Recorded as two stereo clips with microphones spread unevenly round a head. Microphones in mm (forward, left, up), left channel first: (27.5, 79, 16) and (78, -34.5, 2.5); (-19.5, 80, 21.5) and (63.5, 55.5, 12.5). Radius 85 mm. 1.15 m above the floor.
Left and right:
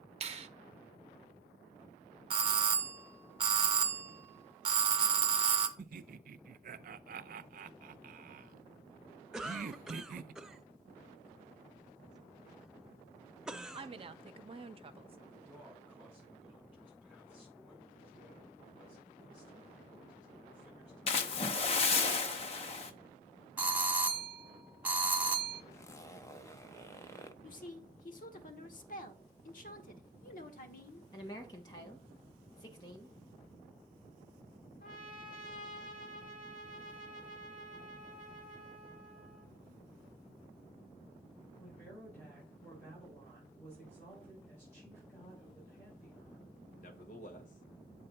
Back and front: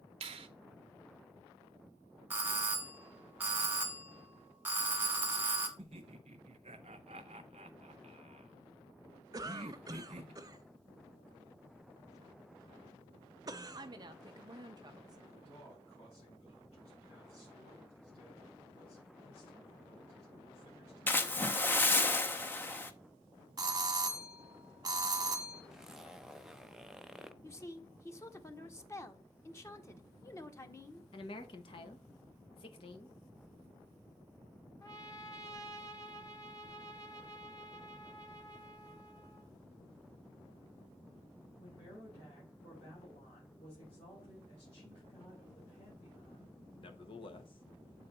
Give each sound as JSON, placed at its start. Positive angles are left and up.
{"t": 0.2, "sound": "a finger snap", "azimuth_deg": -25, "distance_m": 0.7}
{"t": 2.3, "sound": "a doorbell", "azimuth_deg": -70, "distance_m": 0.7}
{"t": 5.8, "sound": "laughter", "azimuth_deg": -60, "distance_m": 0.5}
{"t": 9.3, "sound": "a cough", "azimuth_deg": 15, "distance_m": 0.8}
{"t": 13.8, "sound": "a woman speaking", "azimuth_deg": -40, "distance_m": 0.7}
{"t": 15.3, "sound": "a man speaking", "azimuth_deg": -150, "distance_m": 4.5}
{"t": 21.1, "sound": "a splash", "azimuth_deg": 110, "distance_m": 0.7}
{"t": 23.6, "sound": "a doorbell", "azimuth_deg": 5, "distance_m": 1.0}
{"t": 25.7, "sound": "a zipper", "azimuth_deg": 75, "distance_m": 0.5}
{"t": 27.4, "sound": "a woman speaking", "azimuth_deg": 105, "distance_m": 1.2}
{"t": 31.1, "sound": "a woman speaking", "azimuth_deg": 180, "distance_m": 1.1}
{"t": 34.8, "sound": "a trumpet", "azimuth_deg": 115, "distance_m": 1.6}
{"t": 41.6, "sound": "a woman speaking", "azimuth_deg": -165, "distance_m": 5.0}
{"t": 46.8, "sound": "a man speaking", "azimuth_deg": 150, "distance_m": 1.1}